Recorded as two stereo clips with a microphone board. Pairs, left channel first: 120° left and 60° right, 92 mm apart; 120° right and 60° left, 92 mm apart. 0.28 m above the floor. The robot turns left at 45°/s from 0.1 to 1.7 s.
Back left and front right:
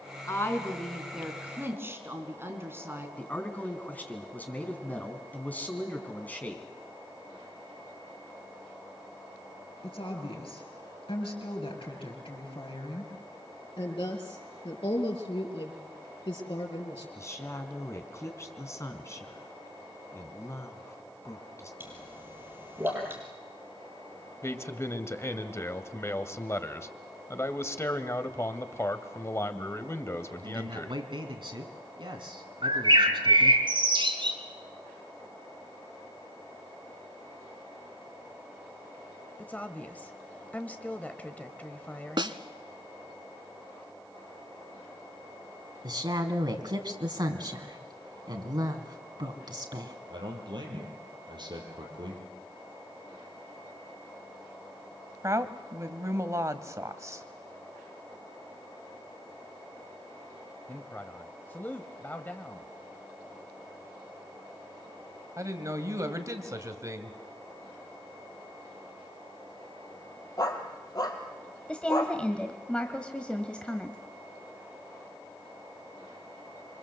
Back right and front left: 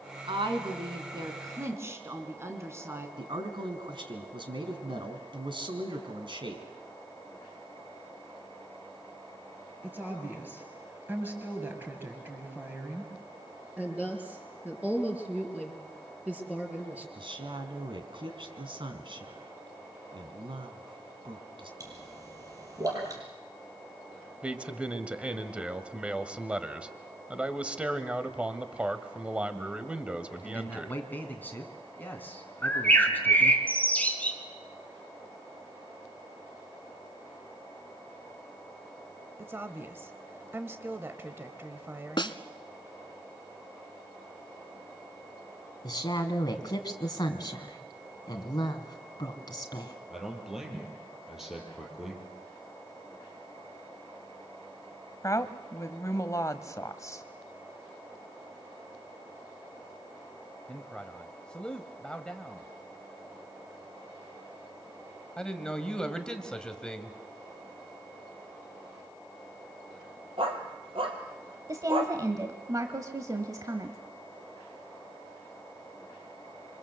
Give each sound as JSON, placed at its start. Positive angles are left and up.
{"t": 0.3, "sound": "a woman speaking", "azimuth_deg": 65, "distance_m": 3.0}
{"t": 3.2, "sound": "a man speaking", "azimuth_deg": 50, "distance_m": 3.0}
{"t": 9.8, "sound": "a woman speaking", "azimuth_deg": 130, "distance_m": 5.5}
{"t": 13.8, "sound": "a woman speaking", "azimuth_deg": 135, "distance_m": 5.0}
{"t": 17.1, "sound": "a woman speaking", "azimuth_deg": 65, "distance_m": 2.5}
{"t": 21.8, "sound": "a pop", "azimuth_deg": 5, "distance_m": 6.0}
{"t": 24.4, "sound": "a man speaking", "azimuth_deg": 125, "distance_m": 1.3}
{"t": 30.4, "sound": "a man speaking", "azimuth_deg": -55, "distance_m": 3.0}
{"t": 32.6, "sound": "a bird", "azimuth_deg": -50, "distance_m": 2.5}
{"t": 39.4, "sound": "a woman speaking", "azimuth_deg": 75, "distance_m": 1.0}
{"t": 42.2, "sound": "a snare drum", "azimuth_deg": -90, "distance_m": 1.1}
{"t": 45.8, "sound": "a woman speaking", "azimuth_deg": -85, "distance_m": 2.0}
{"t": 50.1, "sound": "a man speaking", "azimuth_deg": -25, "distance_m": 5.5}
{"t": 55.2, "sound": "a woman speaking", "azimuth_deg": -90, "distance_m": 1.3}
{"t": 60.7, "sound": "a man speaking", "azimuth_deg": 165, "distance_m": 1.0}
{"t": 65.4, "sound": "a man speaking", "azimuth_deg": -45, "distance_m": 1.7}
{"t": 70.4, "sound": "a dog barking", "azimuth_deg": 75, "distance_m": 2.5}
{"t": 71.7, "sound": "a woman speaking", "azimuth_deg": 50, "distance_m": 1.3}